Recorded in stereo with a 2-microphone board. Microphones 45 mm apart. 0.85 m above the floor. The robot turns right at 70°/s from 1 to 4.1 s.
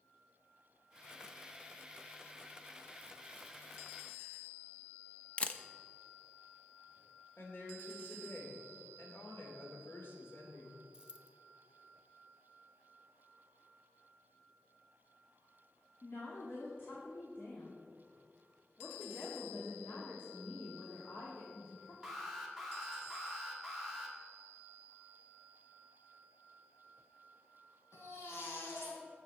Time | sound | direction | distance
5.4 | a camera shutter | 30° left (ahead or behind) | 0.6 m
7.4 | a woman speaking | 55° left (ahead or behind) | 2.5 m
10.9 | a dropped coin | 25° right (ahead or behind) | 0.7 m
16.0 | a woman speaking | 60° left (ahead or behind) | 2 m
22.0 | an alarm | 5° left (ahead or behind) | 1.8 m
27.9 | a baby crying | 85° left | 2.5 m